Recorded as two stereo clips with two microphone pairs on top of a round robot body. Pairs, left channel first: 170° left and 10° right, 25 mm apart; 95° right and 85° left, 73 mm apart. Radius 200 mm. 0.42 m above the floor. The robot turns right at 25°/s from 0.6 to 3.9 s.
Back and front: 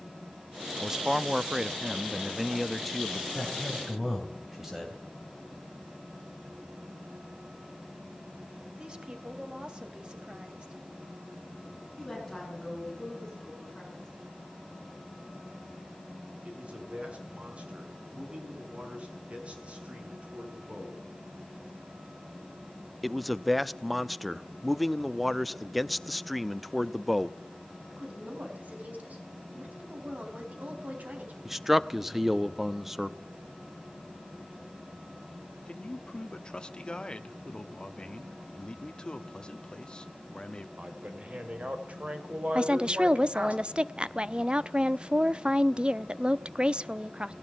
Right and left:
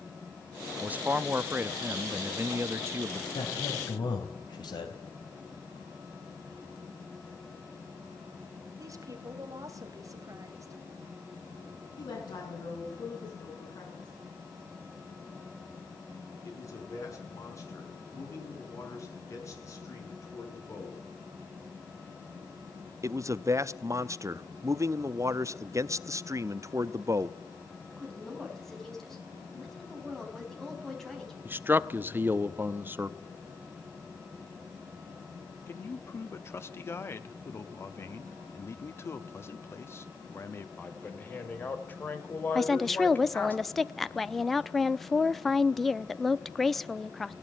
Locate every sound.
0.8 s a man speaking: 25° left, 0.8 m; by 3.2 s 85° left, 0.8 m
3.4 s a man speaking: 100° right, 3 m; by 5.0 s 85° right, 3 m
8.8 s a woman speaking: 45° left, 3.5 m
12.0 s a woman speaking: 115° right, 8.5 m
16.4 s a man speaking: 50° right, 6 m
23.0 s a man speaking: 75° left, 1.1 m
28.0 s a woman speaking: 10° right, 5 m
31.4 s a man speaking: 50° left, 1.2 m
35.7 s a man speaking: 135° right, 1.3 m
40.8 s a man speaking: 35° right, 3.5 m
42.5 s a woman speaking: 10° right, 0.9 m